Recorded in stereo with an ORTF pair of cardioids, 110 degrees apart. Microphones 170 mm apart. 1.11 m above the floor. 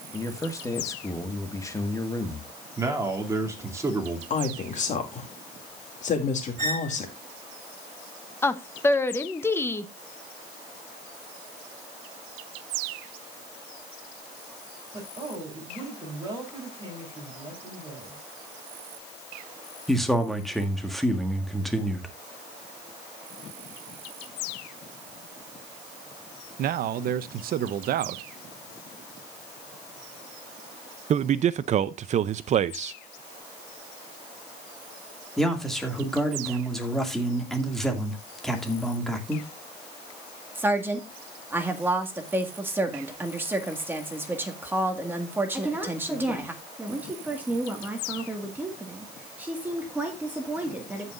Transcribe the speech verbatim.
On your first day at school, you will be shown your room. Now there's considerable... I think so, said Mister Palliser. A third indeed. But oh, it would have been well for the king if you had let him go. He saw my change of feeling and continued. Now there's considerable doubt. It would be difficult to fill his place. The officer who guarded them was a ruffian and a villain, Captain Baumgarten. Sergeant, I have lost a faithful servant under circumstances which have called an unfortunate attention to my house. That when she first knew what my father would do for them, she seemed quite disappointed that it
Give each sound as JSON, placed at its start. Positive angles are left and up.
{"t": 0.1, "sound": "a man speaking", "azimuth_deg": 20, "distance_m": 1.8}
{"t": 2.8, "sound": "a man speaking", "azimuth_deg": -20, "distance_m": 2.5}
{"t": 4.3, "sound": "a woman speaking", "azimuth_deg": 45, "distance_m": 2.5}
{"t": 6.6, "sound": "a squeak", "azimuth_deg": -45, "distance_m": 5.0}
{"t": 8.4, "sound": "a woman speaking", "azimuth_deg": 15, "distance_m": 1.0}
{"t": 14.9, "sound": "a woman speaking", "azimuth_deg": -25, "distance_m": 7.0}
{"t": 19.9, "sound": "a man speaking", "azimuth_deg": 0, "distance_m": 1.6}
{"t": 26.6, "sound": "a man speaking", "azimuth_deg": -60, "distance_m": 0.8}
{"t": 31.1, "sound": "a man speaking", "azimuth_deg": -45, "distance_m": 0.6}
{"t": 35.4, "sound": "a man speaking", "azimuth_deg": 0, "distance_m": 2.0}
{"t": 40.5, "sound": "a woman speaking", "azimuth_deg": -15, "distance_m": 2.0}
{"t": 45.5, "sound": "a woman speaking", "azimuth_deg": -10, "distance_m": 1.9}